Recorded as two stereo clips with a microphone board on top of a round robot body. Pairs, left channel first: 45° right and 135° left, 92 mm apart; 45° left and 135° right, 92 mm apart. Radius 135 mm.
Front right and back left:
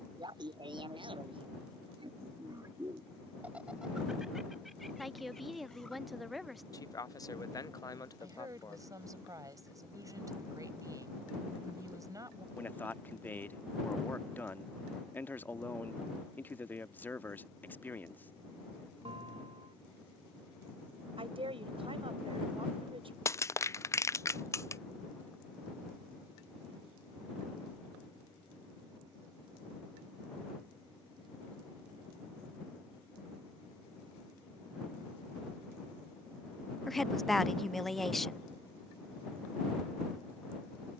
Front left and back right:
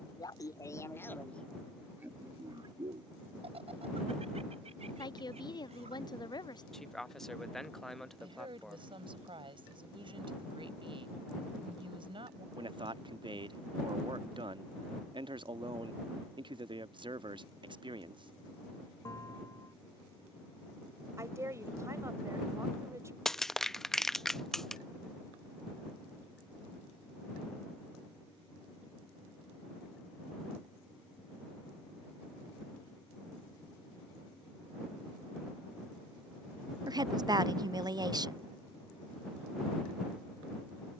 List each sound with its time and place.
0.2 s laughter: 95° left; by 6.0 s 130° right
5.0 s a woman speaking: 45° left
6.7 s a man speaking: 40° right
8.2 s a woman speaking: 170° right
12.6 s a man speaking: 115° right
19.1 s a bell: 105° left
21.2 s a woman speaking: 165° left
23.2 s crushing: 40° right
36.9 s a woman speaking: 130° right